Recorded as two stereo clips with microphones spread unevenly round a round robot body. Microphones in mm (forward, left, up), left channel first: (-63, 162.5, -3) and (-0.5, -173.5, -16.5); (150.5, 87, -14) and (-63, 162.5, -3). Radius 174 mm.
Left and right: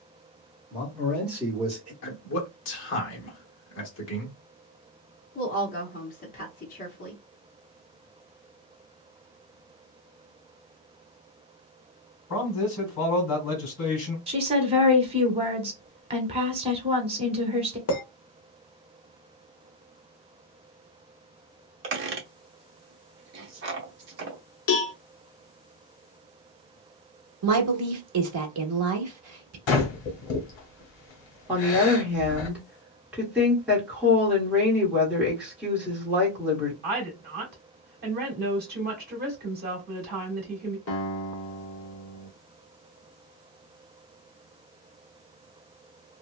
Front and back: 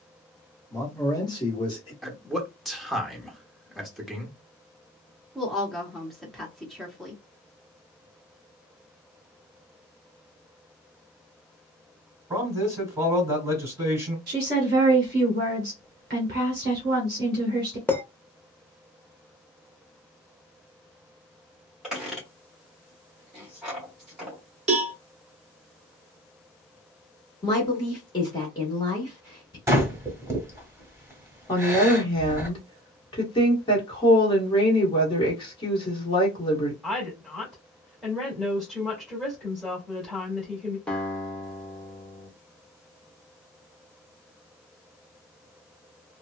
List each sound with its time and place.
0.7 s a man speaking: 40° left, 1.4 m; by 1.9 s 50° right, 1.4 m
2.0 s a man speaking: 70° left, 1.2 m
5.3 s a woman speaking: 65° left, 0.8 m
12.3 s a man speaking: 85° left, 1.9 m
14.3 s a woman speaking: 150° right, 1.1 m
17.9 s a clink: 60° left, 0.8 m
21.8 s a squeak: 110° right, 0.9 m
24.7 s a cowbell: 115° left, 0.6 m
27.4 s a woman speaking: 85° right, 0.9 m
29.7 s breathing: 80° left, 1.3 m
31.5 s a woman speaking: straight ahead, 1.3 m
36.8 s a woman speaking: 105° right, 1.4 m
40.9 s a guitar: 60° left, 1.1 m